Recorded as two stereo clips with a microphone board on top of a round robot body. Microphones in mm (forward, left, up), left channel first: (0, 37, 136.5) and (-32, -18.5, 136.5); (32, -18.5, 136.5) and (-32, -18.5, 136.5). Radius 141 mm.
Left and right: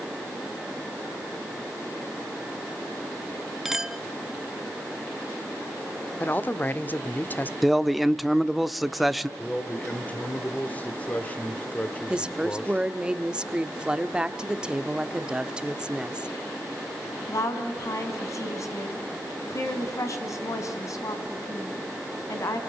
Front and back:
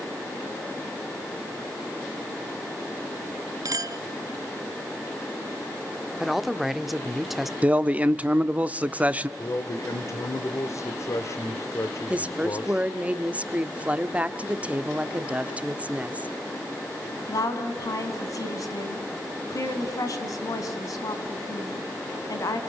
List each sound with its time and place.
3.6 s a clink: 155° left, 1.1 m
6.2 s a man speaking: 90° left, 1.2 m
7.6 s a man speaking: 150° left, 0.9 m
9.4 s a man speaking: 5° left, 1.8 m
12.1 s a woman speaking: 165° right, 1.4 m
17.3 s a woman speaking: 25° left, 4 m